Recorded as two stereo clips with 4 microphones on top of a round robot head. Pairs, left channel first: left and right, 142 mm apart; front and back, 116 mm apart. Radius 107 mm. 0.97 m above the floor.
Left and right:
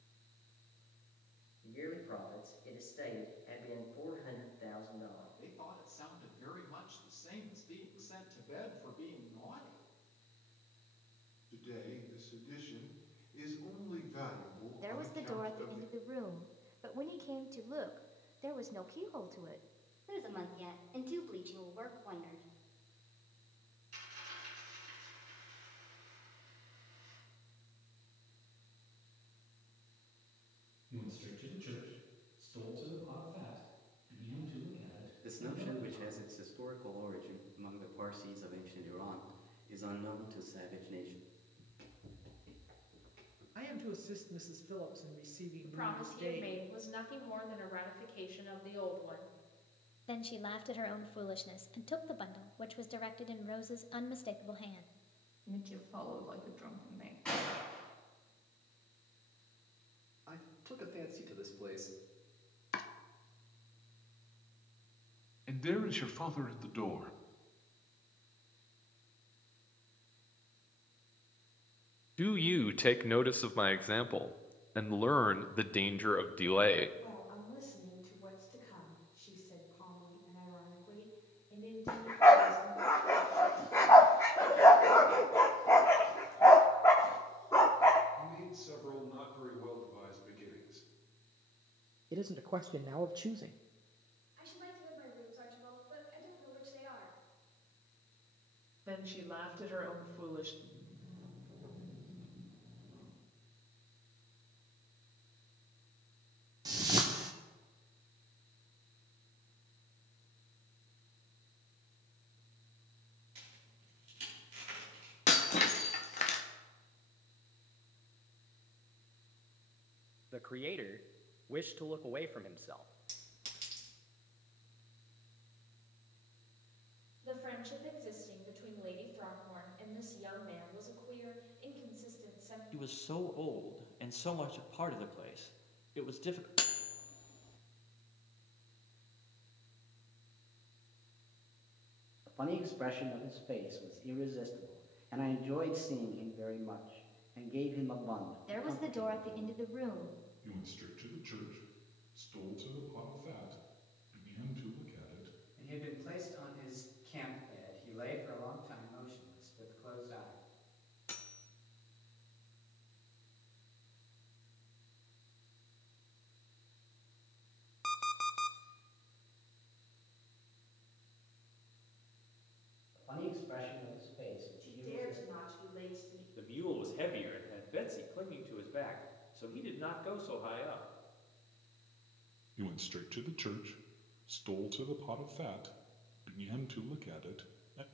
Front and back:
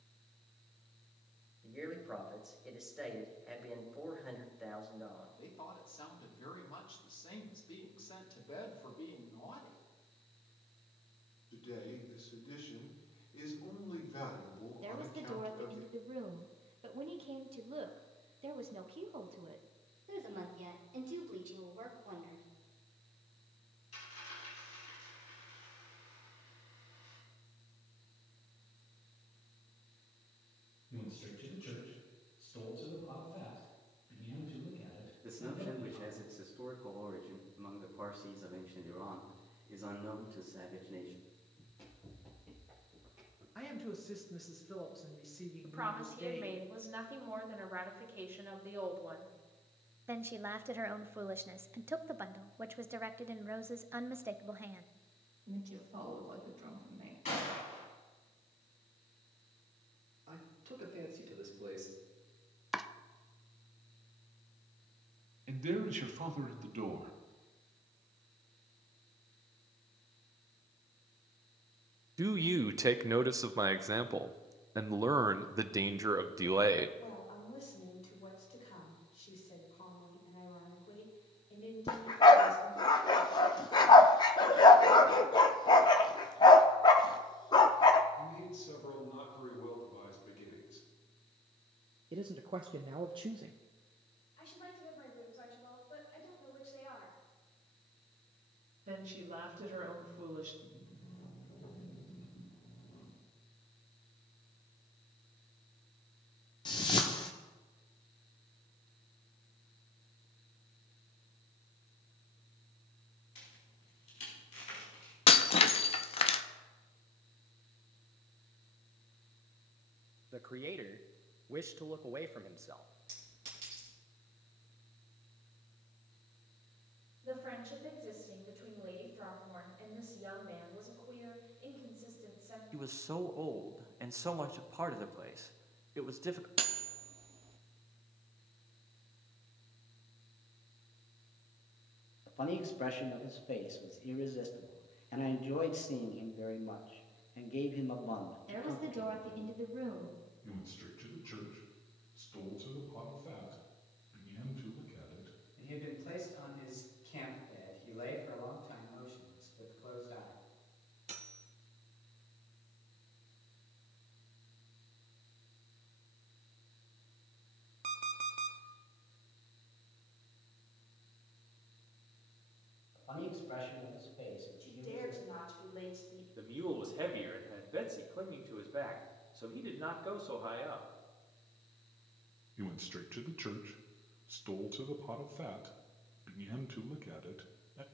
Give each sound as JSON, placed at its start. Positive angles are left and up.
{"t": 1.6, "sound": "a man speaking", "azimuth_deg": 95, "distance_m": 3.0}
{"t": 5.4, "sound": "a woman speaking", "azimuth_deg": 40, "distance_m": 2.5}
{"t": 11.5, "sound": "a man speaking", "azimuth_deg": 35, "distance_m": 3.0}
{"t": 14.8, "sound": "a woman speaking", "azimuth_deg": -155, "distance_m": 1.1}
{"t": 20.1, "sound": "a woman speaking", "azimuth_deg": -165, "distance_m": 2.5}
{"t": 23.9, "sound": "a dropped coin", "azimuth_deg": -45, "distance_m": 6.0}
{"t": 30.9, "sound": "a man speaking", "azimuth_deg": -55, "distance_m": 6.0}
{"t": 35.2, "sound": "a man speaking", "azimuth_deg": -110, "distance_m": 1.9}
{"t": 41.6, "sound": "running footsteps", "azimuth_deg": -70, "distance_m": 4.0}
{"t": 43.5, "sound": "a woman speaking", "azimuth_deg": -90, "distance_m": 1.4}
{"t": 45.6, "sound": "a woman speaking", "azimuth_deg": 110, "distance_m": 2.0}
{"t": 50.1, "sound": "a woman speaking", "azimuth_deg": 115, "distance_m": 0.8}
{"t": 55.5, "sound": "a woman speaking", "azimuth_deg": -170, "distance_m": 3.5}
{"t": 57.2, "sound": "a gunshot", "azimuth_deg": 5, "distance_m": 6.0}
{"t": 60.3, "sound": "a man speaking", "azimuth_deg": -160, "distance_m": 3.0}
{"t": 62.7, "sound": "chopping", "azimuth_deg": 90, "distance_m": 0.6}
{"t": 65.5, "sound": "a man speaking", "azimuth_deg": 175, "distance_m": 1.3}
{"t": 72.2, "sound": "a man speaking", "azimuth_deg": 160, "distance_m": 0.6}
{"t": 77.0, "sound": "a woman speaking", "azimuth_deg": 20, "distance_m": 5.5}
{"t": 81.9, "sound": "a dog barking", "azimuth_deg": 20, "distance_m": 0.5}
{"t": 88.2, "sound": "a man speaking", "azimuth_deg": 0, "distance_m": 5.0}
{"t": 92.1, "sound": "a man speaking", "azimuth_deg": -145, "distance_m": 0.5}
{"t": 94.4, "sound": "a woman speaking", "azimuth_deg": -60, "distance_m": 3.5}
{"t": 98.9, "sound": "a woman speaking", "azimuth_deg": -165, "distance_m": 1.6}
{"t": 100.6, "sound": "a sliding door", "azimuth_deg": -25, "distance_m": 3.0}
{"t": 106.7, "sound": "a whoosh", "azimuth_deg": -30, "distance_m": 0.5}
{"t": 113.3, "sound": "a crack", "azimuth_deg": -40, "distance_m": 4.5}
{"t": 115.3, "sound": "breaking glass", "azimuth_deg": 35, "distance_m": 0.5}
{"t": 120.3, "sound": "a man speaking", "azimuth_deg": -150, "distance_m": 0.6}
{"t": 123.1, "sound": "a clink", "azimuth_deg": -125, "distance_m": 4.0}
{"t": 127.2, "sound": "a woman speaking", "azimuth_deg": -120, "distance_m": 5.0}
{"t": 132.7, "sound": "a man speaking", "azimuth_deg": 120, "distance_m": 1.0}
{"t": 136.6, "sound": "cutlery clinking", "azimuth_deg": 145, "distance_m": 0.8}
{"t": 142.3, "sound": "a man speaking", "azimuth_deg": -10, "distance_m": 1.2}
{"t": 148.5, "sound": "a woman speaking", "azimuth_deg": -175, "distance_m": 2.5}
{"t": 150.4, "sound": "a man speaking", "azimuth_deg": -70, "distance_m": 5.0}
{"t": 155.6, "sound": "a man speaking", "azimuth_deg": 5, "distance_m": 5.5}
{"t": 161.1, "sound": "cutlery clinking", "azimuth_deg": 165, "distance_m": 1.8}
{"t": 167.8, "sound": "an alarm clock", "azimuth_deg": 175, "distance_m": 0.6}
{"t": 172.9, "sound": "a man speaking", "azimuth_deg": 25, "distance_m": 6.0}
{"t": 174.6, "sound": "a woman speaking", "azimuth_deg": 30, "distance_m": 3.5}
{"t": 176.4, "sound": "a man speaking", "azimuth_deg": 125, "distance_m": 1.7}
{"t": 182.6, "sound": "a man speaking", "azimuth_deg": -115, "distance_m": 0.9}